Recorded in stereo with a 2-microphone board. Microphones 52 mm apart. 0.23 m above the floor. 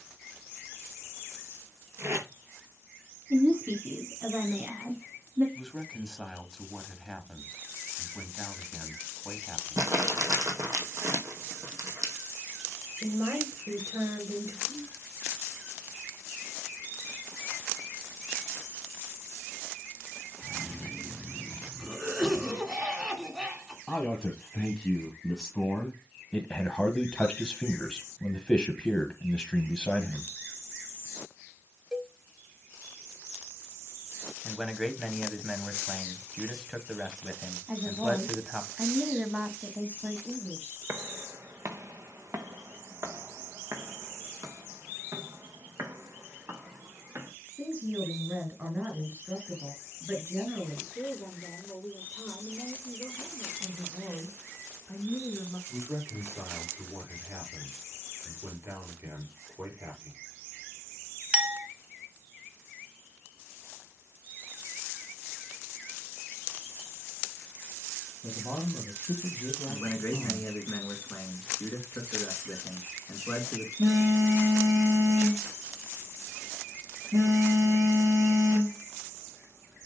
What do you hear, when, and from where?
2.0 s tape being pulled: 65° right (ahead or behind), 3.5 m
3.3 s a woman speaking: 35° right (ahead or behind), 1.6 m
5.5 s a man speaking: 5° right (ahead or behind), 1.4 m
9.8 s crumpling: 80° right, 2.5 m
13.0 s a woman speaking: 70° right (ahead or behind), 3.5 m
14.7 s whispering: 10° right (ahead or behind), 1.2 m
20.4 s a cough: 30° right (ahead or behind), 2 m
23.9 s a man speaking: 10° left (ahead or behind), 1.4 m
26.3 s a man speaking: 15° left (ahead or behind), 1.1 m
31.9 s a cowbell: 20° right (ahead or behind), 0.7 m
34.4 s a man speaking: 10° right (ahead or behind), 1.0 m
37.7 s a woman speaking: 25° right (ahead or behind), 1.3 m
40.9 s footsteps: 50° right (ahead or behind), 1.0 m; by 47.3 s 85° right, 4.5 m
47.6 s a woman speaking: 35° right (ahead or behind), 3 m
51.0 s a woman speaking: 30° left (ahead or behind), 2.5 m
53.6 s a woman speaking: 35° left (ahead or behind), 2 m
55.7 s a man speaking: 55° right (ahead or behind), 4.5 m
61.3 s a clink: 25° right (ahead or behind), 0.6 m
68.2 s a man speaking: 25° left (ahead or behind), 1.4 m
69.7 s a man speaking: 45° left (ahead or behind), 2 m
73.8 s a phone buzzing: 80° right, 3.5 m